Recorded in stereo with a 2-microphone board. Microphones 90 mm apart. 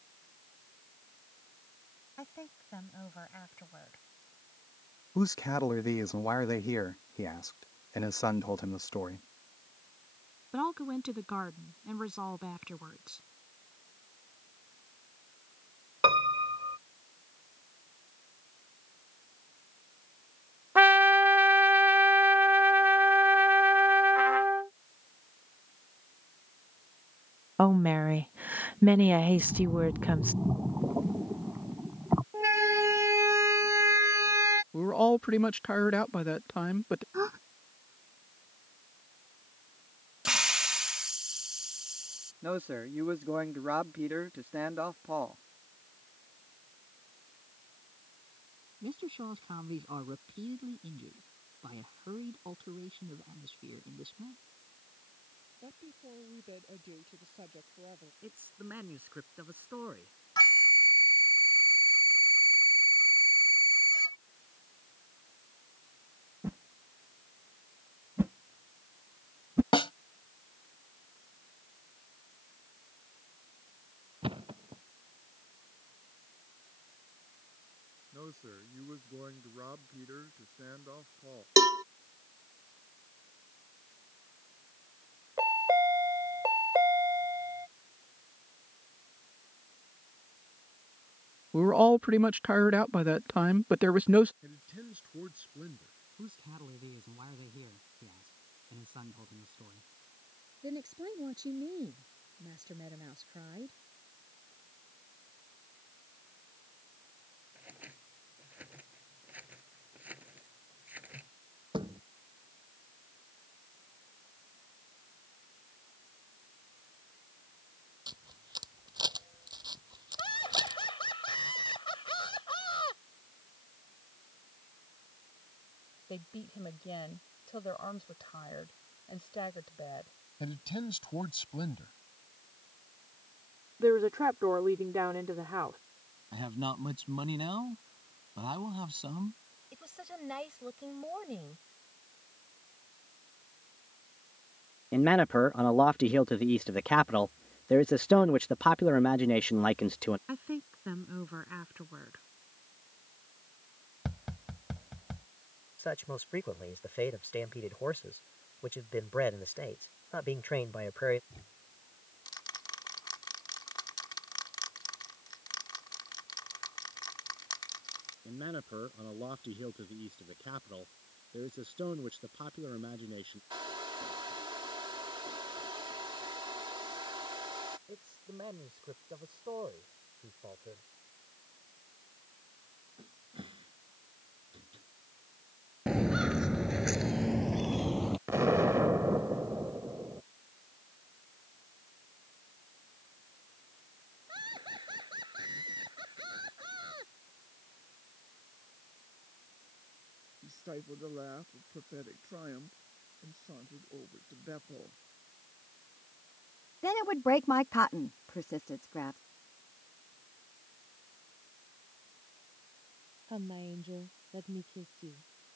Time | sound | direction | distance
2.2 | a woman speaking | 35° left (ahead or behind) | ?
5.2 | a man speaking | 40° left (ahead or behind) | ?
10.5 | a woman speaking | 10° right (ahead or behind) | ?
16.0 | a piano | 75° right (ahead or behind) | ?
20.8 | a trumpet | 20° right (ahead or behind) | ?
27.6 | a woman speaking | 20° right (ahead or behind) | ?
29.3 | a splash | 25° right (ahead or behind) | ?
32.3 | a siren | 35° right (ahead or behind) | ?
34.7 | a man speaking | 10° left (ahead or behind) | ?
37.1 | a gasp | 35° right (ahead or behind) | ?
40.2 | a hiss | 10° right (ahead or behind) | ?
42.4 | a man speaking | 20° right (ahead or behind) | ?
48.8 | a man speaking | 75° right (ahead or behind) | ?
55.6 | a woman speaking | 85° right | ?
58.2 | a man speaking | 20° right (ahead or behind) | ?
60.4 | a flute | 55° left (ahead or behind) | ?
66.4 | a whoosh | 30° right (ahead or behind) | ?
69.7 | a snare drum | 75° left (ahead or behind) | ?
74.2 | a thud | 85° right | ?
78.1 | a man speaking | 35° right (ahead or behind) | ?
81.6 | a cowbell | 35° right (ahead or behind) | ?
85.4 | a chime | 40° right (ahead or behind) | ?
91.5 | a man speaking | 15° right (ahead or behind) | ?
94.4 | a man speaking | 15° right (ahead or behind) | ?
96.2 | a man speaking | 70° right (ahead or behind) | ?
100.6 | a woman speaking | 50° right (ahead or behind) | ?
107.5 | scissors | 20° right (ahead or behind) | ?
111.7 | a thud | 65° right (ahead or behind) | ?
118.1 | a camera shutter | 50° right (ahead or behind) | ?
120.2 | laughter | 70° left (ahead or behind) | ?
126.1 | a woman speaking | 70° left (ahead or behind) | ?
130.4 | a man speaking | 75° left (ahead or behind) | ?
133.8 | a woman speaking | 40° right (ahead or behind) | ?
136.3 | a man speaking | 70° right (ahead or behind) | ?
139.7 | a woman speaking | 10° right (ahead or behind) | ?
144.9 | a man speaking | 10° left (ahead or behind) | ?
150.3 | a woman speaking | 20° right (ahead or behind) | ?
154.1 | tapping | centre (ahead or behind) | ?
155.8 | a man speaking | 20° left (ahead or behind) | ?
161.3 | ticking | 50° left (ahead or behind) | ?
168.2 | a man speaking | 75° right (ahead or behind) | ?
173.5 | a hair dryer | 65° right (ahead or behind) | ?
177.9 | a man speaking | 75° right (ahead or behind) | ?
183.0 | a cupboard door | 70° right (ahead or behind) | ?
185.9 | footsteps | 10° right (ahead or behind) | ?
188.3 | an explosion | 30° right (ahead or behind) | ?
194.3 | laughter | 55° right (ahead or behind) | ?
200.4 | a woman speaking | 40° right (ahead or behind) | ?
206.8 | a woman speaking | 35° left (ahead or behind) | ?
213.3 | a woman speaking | 65° right (ahead or behind) | ?